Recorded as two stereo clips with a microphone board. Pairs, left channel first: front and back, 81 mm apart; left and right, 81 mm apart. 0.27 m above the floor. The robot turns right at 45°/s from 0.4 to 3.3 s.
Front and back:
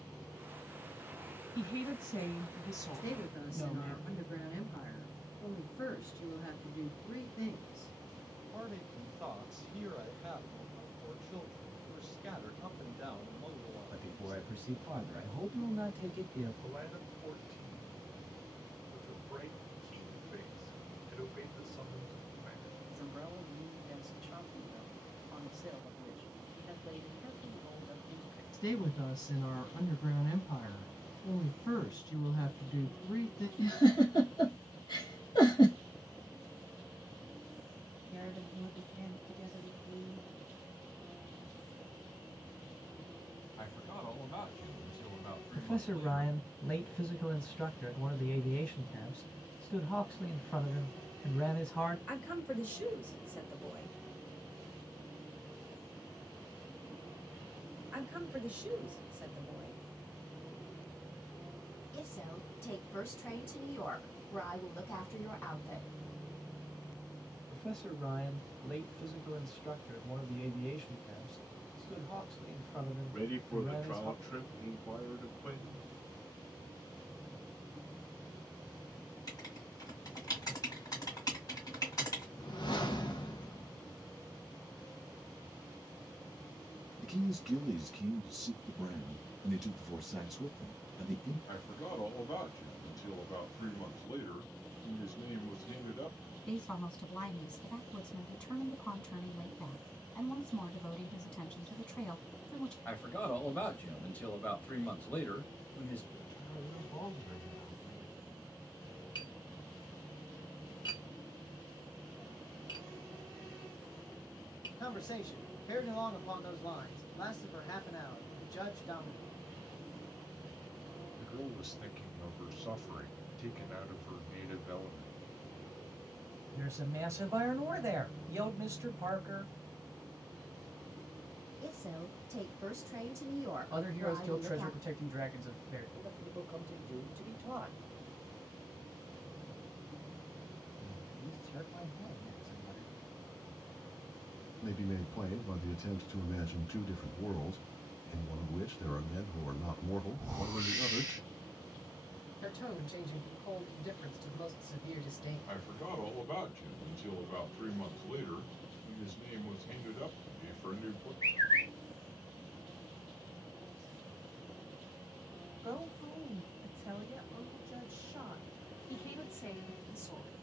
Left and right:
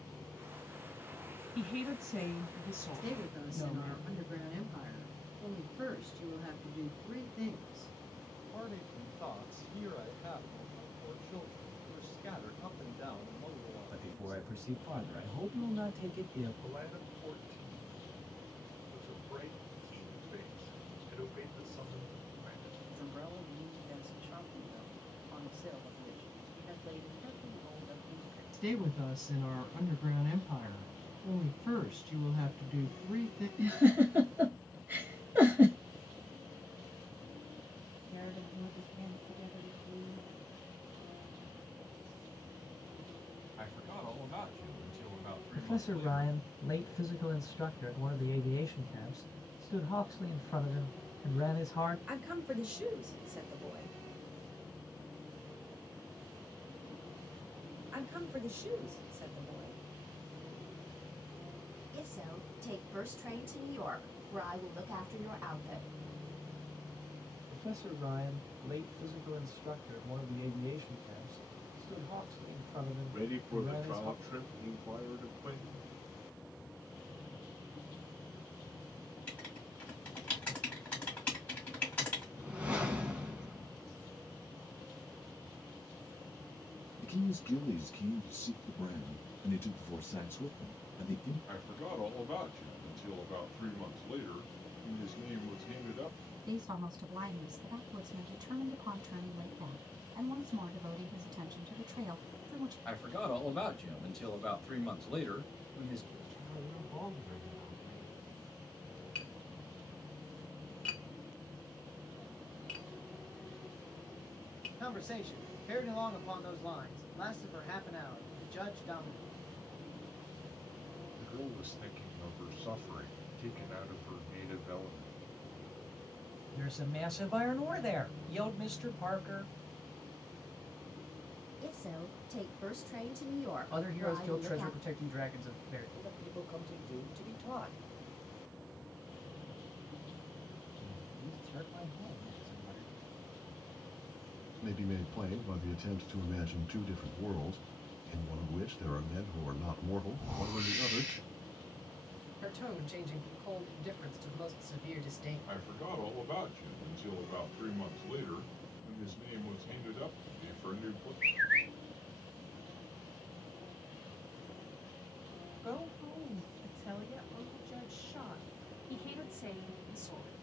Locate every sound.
1.6 s a woman speaking: 15° right, 1.6 m; by 3.9 s 60° left, 1.6 m
2.9 s a woman speaking: 10° right, 1.5 m; by 7.9 s 5° left, 1.5 m
8.5 s a man speaking: 110° left, 1.1 m
13.9 s a man speaking: 130° right, 1.2 m
16.6 s a man speaking: 100° right, 1.3 m
22.9 s a woman speaking: 105° right, 1.0 m
28.5 s a woman speaking: straight ahead, 2 m
33.6 s a giggle: 25° right, 1.4 m
38.1 s a woman speaking: 80° left, 1.1 m
43.6 s a man speaking: straight ahead, 2.5 m
45.5 s a man speaking: 65° left, 1.7 m
52.1 s a woman speaking: 40° right, 1.5 m
57.9 s a woman speaking: 120° right, 1.2 m
61.9 s a woman speaking: 45° right, 2.0 m
67.5 s a man speaking: 80° right, 1.5 m
73.1 s a man speaking: 65° right, 1.4 m
79.3 s writing: 20° left, 1.9 m
82.3 s a whoosh: 15° right, 0.7 m
87.0 s a man speaking: 95° left, 1.5 m
91.5 s a man speaking: 5° left, 1.5 m
96.5 s a woman speaking: 75° right, 1.8 m
102.8 s a man speaking: 20° left, 0.9 m
106.1 s a man speaking: 5° left, 2 m
109.2 s tapping: 10° left, 1.3 m
114.8 s a man speaking: 15° left, 1.4 m
121.2 s a man speaking: 100° right, 1.0 m
126.5 s a man speaking: 175° left, 1.1 m
131.6 s a woman speaking: 170° right, 1.5 m
133.7 s a man speaking: straight behind, 1.2 m
135.9 s a man speaking: 170° left, 0.9 m
140.8 s a man speaking: 30° right, 2 m
144.6 s a man speaking: 25° right, 2.0 m
150.2 s a whoosh: 135° right, 1.6 m
152.4 s a man speaking: straight ahead, 1.9 m
155.5 s a man speaking: 35° left, 1.6 m
161.2 s a bird: 10° right, 1.4 m
165.6 s a woman speaking: 165° right, 1.4 m
168.9 s a woman speaking: 45° left, 1.4 m